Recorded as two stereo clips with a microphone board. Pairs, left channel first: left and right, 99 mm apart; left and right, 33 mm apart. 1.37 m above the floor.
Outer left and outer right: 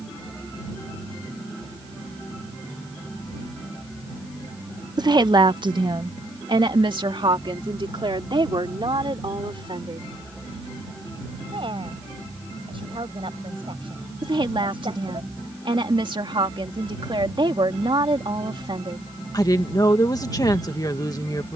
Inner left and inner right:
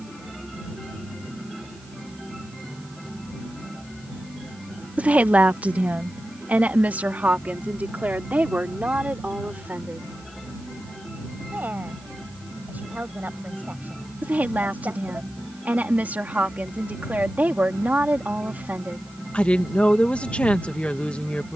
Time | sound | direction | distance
5.0 | a woman speaking | 45° right (ahead or behind) | ?
11.5 | a woman speaking | 60° right (ahead or behind) | ?
14.2 | a woman speaking | 55° right (ahead or behind) | ?
19.3 | a woman speaking | 40° left (ahead or behind) | ?